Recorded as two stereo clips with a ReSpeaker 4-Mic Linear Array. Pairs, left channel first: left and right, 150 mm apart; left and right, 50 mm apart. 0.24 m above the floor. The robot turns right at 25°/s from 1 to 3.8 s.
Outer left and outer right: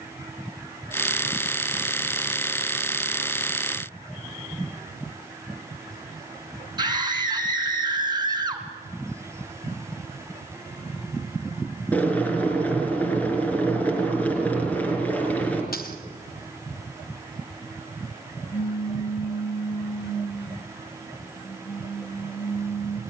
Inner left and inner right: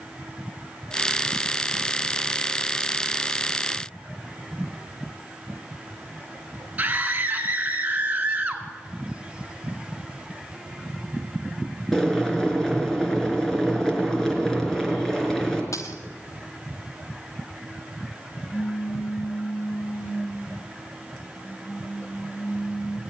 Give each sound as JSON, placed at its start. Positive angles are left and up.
{"t": 6.8, "sound": "a scream", "side_deg": -30, "distance_m": 3.0}
{"t": 11.9, "sound": "boiling", "side_deg": 10, "distance_m": 4.0}
{"t": 15.7, "sound": "a dropped coin", "side_deg": 80, "distance_m": 1.5}
{"t": 18.5, "sound": "a pop", "side_deg": 35, "distance_m": 1.9}